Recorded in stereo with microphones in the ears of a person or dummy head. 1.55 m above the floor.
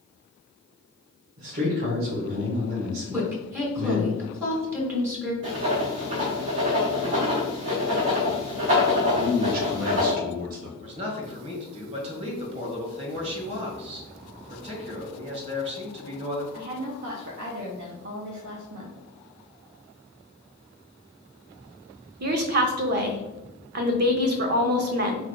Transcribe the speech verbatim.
The streetcars were running on the next Quick, hey Chloe, a cloth dipped in script. Which glanced towards them. There was nothing for me to do but to leave the poor little thing where she was. Particularly as there seemed to be no other... I had no class for either of them all this last month. Years passed away, and the babies were almost men.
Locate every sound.
1.4 s a man speaking: 45° right (ahead or behind), 1.4 m
3.1 s a woman speaking: 5° right (ahead or behind), 1.9 m
5.4 s writing: 45° right (ahead or behind), 1.0 m
9.2 s a man speaking: 45° right (ahead or behind), 1.7 m
10.8 s a man speaking: 25° right (ahead or behind), 1.6 m
16.5 s a woman speaking: 50° right (ahead or behind), 0.5 m
22.2 s a woman speaking: 60° right (ahead or behind), 0.7 m